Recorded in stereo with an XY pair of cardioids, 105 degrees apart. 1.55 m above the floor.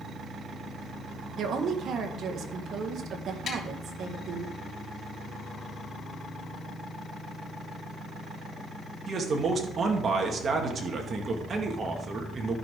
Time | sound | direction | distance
1.4 | a woman speaking | 60° right | 1.7 m
3.5 | tapping | 55° left | 3 m
9.1 | a man speaking | 40° right | 2 m